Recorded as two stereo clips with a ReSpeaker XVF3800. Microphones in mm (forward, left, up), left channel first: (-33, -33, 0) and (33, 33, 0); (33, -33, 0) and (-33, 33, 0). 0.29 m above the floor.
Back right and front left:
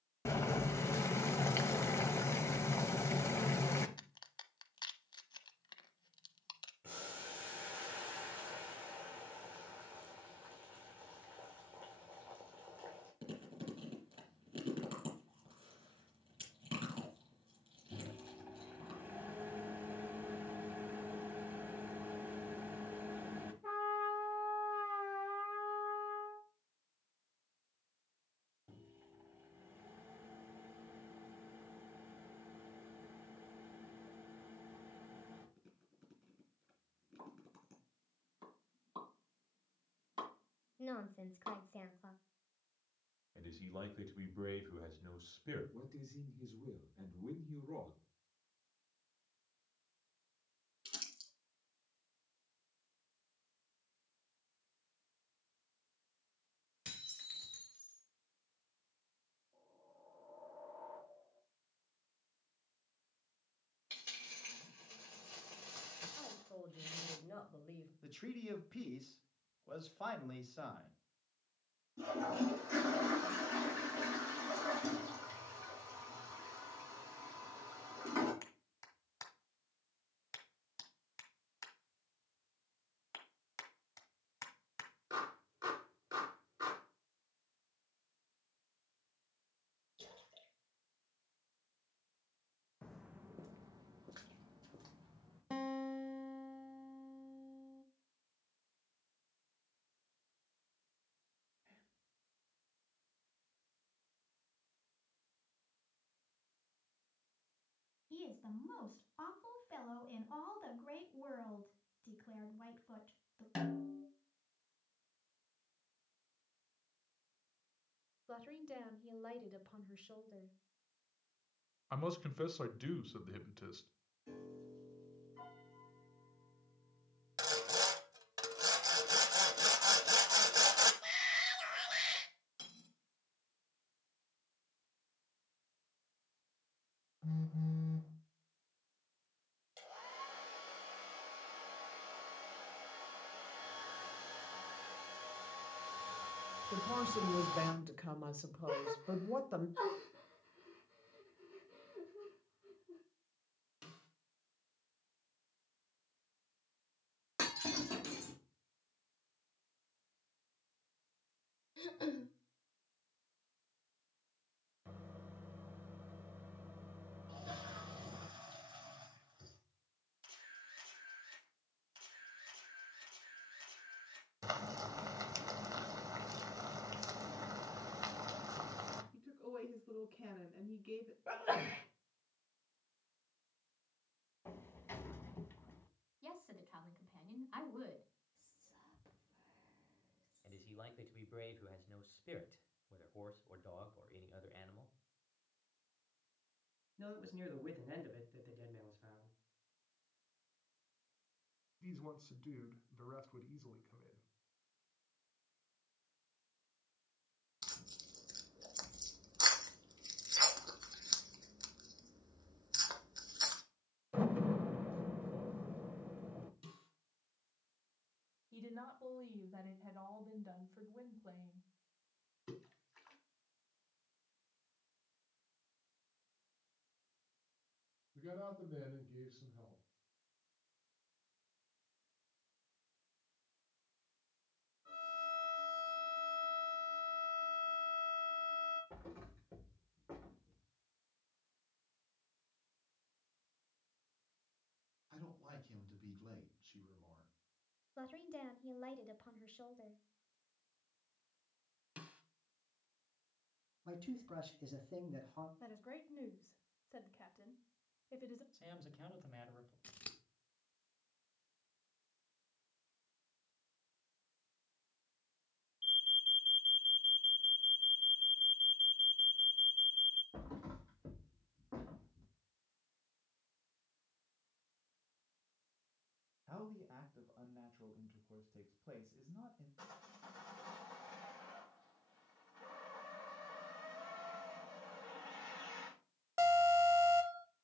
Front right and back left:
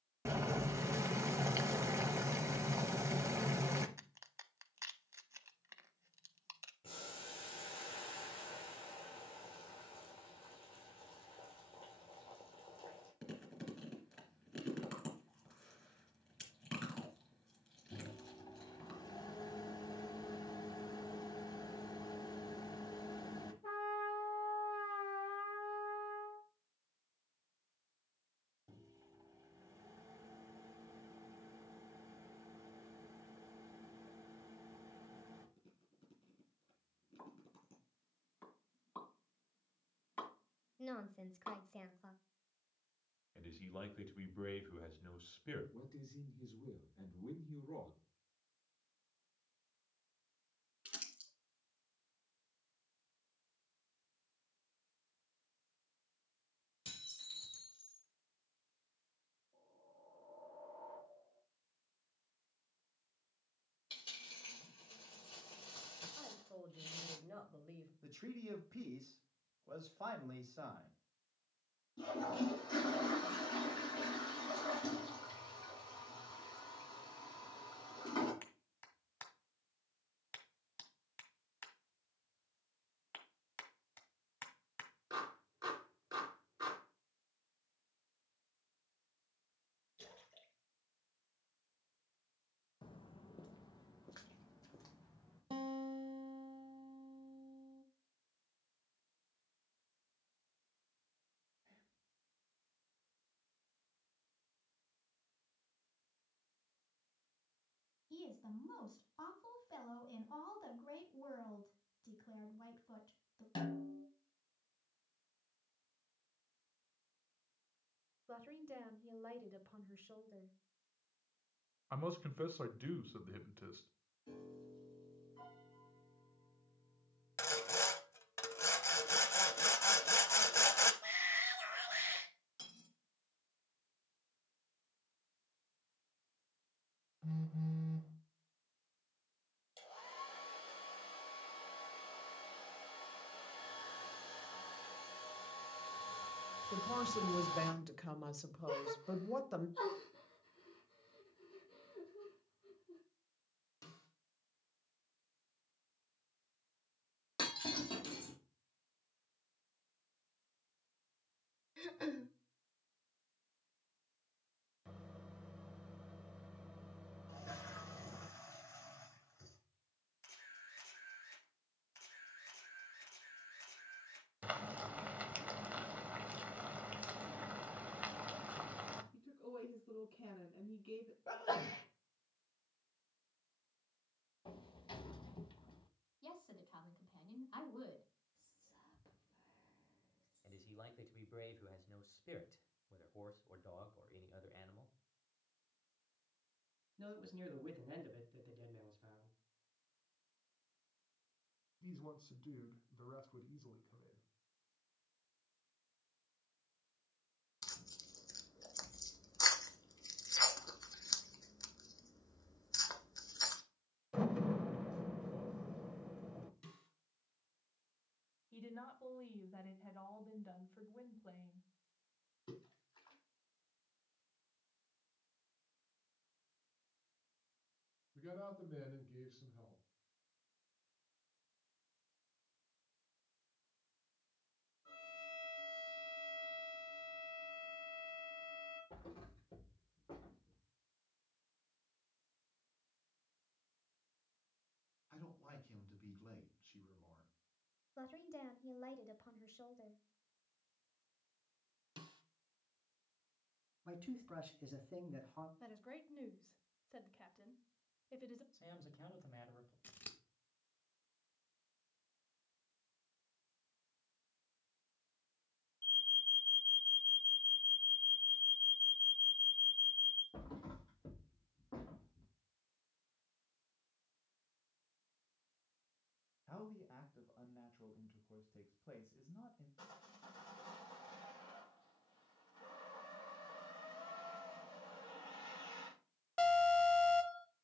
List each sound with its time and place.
0.2 s boiling: straight behind, 0.9 m
4.0 s a crack: 165° right, 0.5 m
6.8 s boiling: 25° right, 3 m
13.2 s chewing: 40° left, 3 m
17.9 s a microwave: 20° right, 1.1 m
23.6 s a trumpet: 35° right, 5.5 m
28.7 s a microwave: 100° left, 1.4 m
35.6 s chewing: 35° right, 4 m
37.2 s a pop: 20° left, 3 m
40.8 s a woman speaking: 115° right, 0.9 m
43.4 s a man speaking: 30° left, 1.7 m
45.7 s a man speaking: 5° right, 4.5 m
50.9 s crumpling: 60° left, 2.5 m
56.9 s dishes clattering: 35° right, 3 m
59.5 s a whoosh: 10° right, 4.5 m
63.9 s a dropped coin: 20° right, 6 m
66.2 s a woman speaking: 175° right, 1.5 m
68.0 s a man speaking: 135° left, 1.6 m
72.0 s a toilet flushing: 10° right, 3.5 m
78.4 s a clap: 100° right, 1.5 m
85.1 s a clap: 90° left, 3 m
90.0 s a splash: 25° left, 2.5 m
92.8 s footsteps: 60° right, 0.5 m; by 95.4 s 10° left, 3.5 m
95.5 s a guitar: 125° left, 0.8 m
101.7 s whispering: 110° left, 1.7 m
108.1 s a woman speaking: 70° right, 1.8 m
113.5 s a snare drum: 35° right, 2.5 m
118.3 s a woman speaking: 110° left, 1.1 m
121.9 s a man speaking: 130° left, 0.9 m
124.3 s a piano: 10° right, 6 m
127.4 s sawing: 10° left, 0.7 m
131.0 s a shout: 120° left, 0.9 m
132.6 s cutlery clinking: 90° left, 2.5 m
137.2 s a phone buzzing: 150° right, 1.3 m
139.8 s a hair dryer: 30° right, 4 m
146.7 s a woman speaking: 50° left, 1.1 m
148.7 s a gasp: 25° right, 3 m
153.8 s a snare drum: 30° right, 1.9 m
157.4 s breaking glass: 15° right, 4 m
161.8 s throat clearing: 145° right, 0.7 m
164.8 s a microwave: 70° left, 0.8 m
167.3 s a toilet flushing: 15° left, 1.4 m
170.2 s a camera shutter: 15° left, 2.5 m
174.4 s frying: 70° left, 0.6 m
179.1 s a woman speaking: 30° right, 6 m
181.3 s a sneeze: 20° right, 1.3 m
184.4 s a sliding door: 70° right, 0.5 m
186.2 s a woman speaking: 30° right, 2 m
188.3 s whispering: straight ahead, 4.5 m
190.4 s a man speaking: 80° right, 1.2 m
197.0 s a man speaking: 100° left, 3 m
201.8 s a man speaking: 50° right, 2.5 m
207.6 s tearing paper: 5° left, 0.7 m
214.1 s a door slam: 75° left, 0.7 m
216.6 s a snare drum: 35° left, 3.5 m
218.5 s a woman speaking: 15° left, 1.7 m
222.5 s a splash: 40° right, 1.9 m
228.2 s a man speaking: 45° left, 3 m
234.8 s a violin: 5° left, 6 m
238.9 s a thud: 15° right, 6 m
245.1 s a man speaking: 25° left, 3 m
248.0 s a woman speaking: 70° right, 1.1 m
252.0 s a snare drum: 120° left, 0.8 m
253.8 s a man speaking: 60° left, 2.5 m
255.6 s a woman speaking: 120° right, 1.0 m
258.5 s a man speaking: 35° right, 1.8 m
259.8 s scissors: 85° right, 0.8 m
265.8 s an alarm: 30° right, 1.5 m
270.3 s a thud: 5° right, 3.5 m
276.5 s a man speaking: 5° left, 1.1 m
279.8 s sawing: 5° right, 6 m
286.4 s an alarm: 20° left, 1.1 m